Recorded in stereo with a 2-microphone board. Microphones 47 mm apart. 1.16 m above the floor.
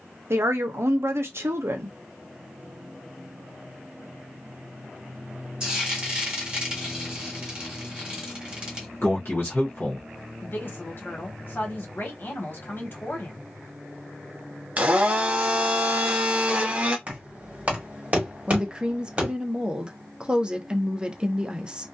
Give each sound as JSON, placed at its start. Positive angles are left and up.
{"t": 0.3, "sound": "a woman speaking", "side_deg": -70, "distance_m": 0.6}
{"t": 5.6, "sound": "frying", "side_deg": -20, "distance_m": 1.4}
{"t": 9.0, "sound": "a man speaking", "side_deg": 55, "distance_m": 0.8}
{"t": 10.4, "sound": "a woman speaking", "side_deg": 50, "distance_m": 1.0}
{"t": 14.8, "sound": "a blender", "side_deg": -35, "distance_m": 1.0}
{"t": 17.1, "sound": "knocking", "side_deg": -30, "distance_m": 1.2}
{"t": 18.5, "sound": "a woman speaking", "side_deg": -20, "distance_m": 0.6}